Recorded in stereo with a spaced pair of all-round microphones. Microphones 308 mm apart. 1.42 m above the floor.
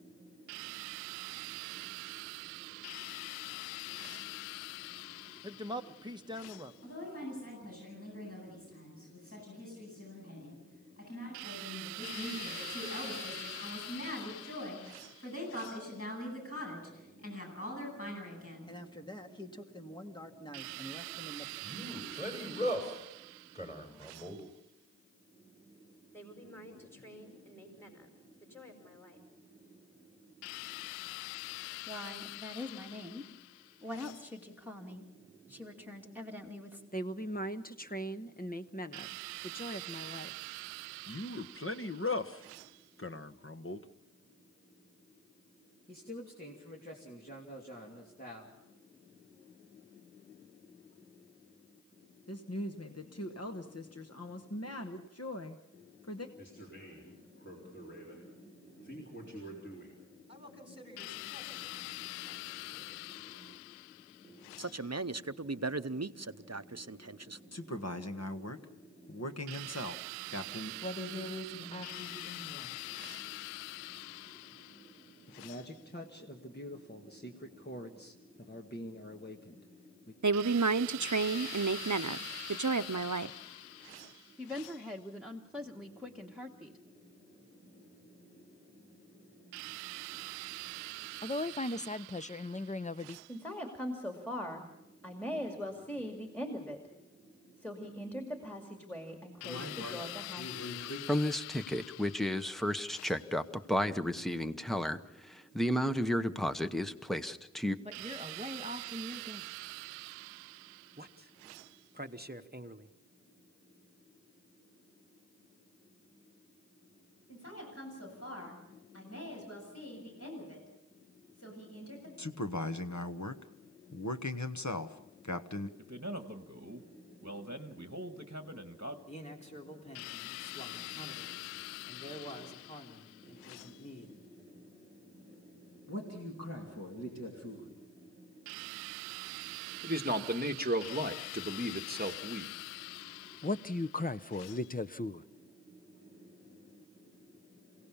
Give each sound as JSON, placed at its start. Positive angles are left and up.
{"t": 5.4, "sound": "a man speaking", "side_deg": -15, "distance_m": 1.0}
{"t": 6.8, "sound": "a woman speaking", "side_deg": 50, "distance_m": 9.5}
{"t": 12.0, "sound": "a woman speaking", "side_deg": 50, "distance_m": 9.5}
{"t": 18.7, "sound": "a man speaking", "side_deg": 15, "distance_m": 1.8}
{"t": 21.6, "sound": "a man speaking", "side_deg": 20, "distance_m": 5.5}
{"t": 26.1, "sound": "a woman speaking", "side_deg": 10, "distance_m": 5.5}
{"t": 31.9, "sound": "a woman speaking", "side_deg": -5, "distance_m": 2.5}
{"t": 36.9, "sound": "a woman speaking", "side_deg": 30, "distance_m": 1.0}
{"t": 41.1, "sound": "a man speaking", "side_deg": 45, "distance_m": 1.0}
{"t": 45.9, "sound": "a man speaking", "side_deg": 30, "distance_m": 3.0}
{"t": 52.3, "sound": "a woman speaking", "side_deg": 55, "distance_m": 1.1}
{"t": 56.4, "sound": "a man speaking", "side_deg": 40, "distance_m": 4.0}
{"t": 60.3, "sound": "a man speaking", "side_deg": -20, "distance_m": 4.5}
{"t": 64.6, "sound": "a man speaking", "side_deg": -60, "distance_m": 0.6}
{"t": 67.5, "sound": "a man speaking", "side_deg": 60, "distance_m": 1.4}
{"t": 70.8, "sound": "a woman speaking", "side_deg": 20, "distance_m": 5.0}
{"t": 75.3, "sound": "a man speaking", "side_deg": 35, "distance_m": 1.4}
{"t": 80.2, "sound": "a woman speaking", "side_deg": -80, "distance_m": 0.6}
{"t": 84.4, "sound": "a woman speaking", "side_deg": 0, "distance_m": 1.0}
{"t": 91.2, "sound": "a woman speaking", "side_deg": 25, "distance_m": 0.5}
{"t": 93.3, "sound": "a woman speaking", "side_deg": 5, "distance_m": 2.5}
{"t": 99.4, "sound": "a man speaking", "side_deg": 70, "distance_m": 4.0}
{"t": 101.1, "sound": "a man speaking", "side_deg": 0, "distance_m": 1.0}
{"t": 107.8, "sound": "a woman speaking", "side_deg": -25, "distance_m": 1.4}
{"t": 111.0, "sound": "a man speaking", "side_deg": -35, "distance_m": 1.0}
{"t": 117.3, "sound": "a woman speaking", "side_deg": 60, "distance_m": 8.5}
{"t": 122.2, "sound": "a man speaking", "side_deg": 75, "distance_m": 1.2}
{"t": 125.8, "sound": "a man speaking", "side_deg": -50, "distance_m": 1.3}
{"t": 129.1, "sound": "a man speaking", "side_deg": 25, "distance_m": 3.5}
{"t": 135.9, "sound": "a man speaking", "side_deg": 60, "distance_m": 3.0}
{"t": 139.8, "sound": "a man speaking", "side_deg": -30, "distance_m": 1.3}
{"t": 143.4, "sound": "a man speaking", "side_deg": 30, "distance_m": 0.5}